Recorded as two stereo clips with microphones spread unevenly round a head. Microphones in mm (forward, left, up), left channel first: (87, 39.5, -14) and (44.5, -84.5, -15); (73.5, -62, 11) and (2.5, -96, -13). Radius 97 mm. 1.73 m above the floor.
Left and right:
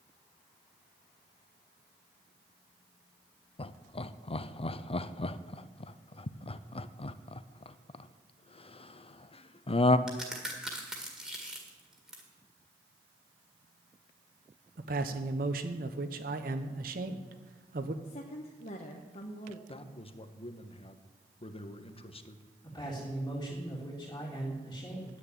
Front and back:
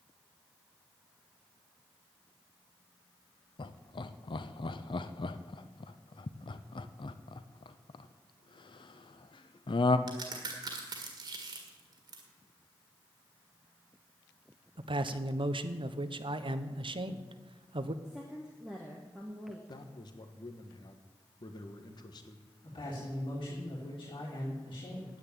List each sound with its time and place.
3.6 s laughter: 25° left, 0.6 m
10.1 s a crack: 165° left, 1.7 m
14.8 s a man speaking: 140° right, 1.0 m
18.0 s a woman speaking: 100° left, 1.0 m
19.7 s a man speaking: 30° left, 1.3 m
22.6 s a man speaking: 5° left, 3.5 m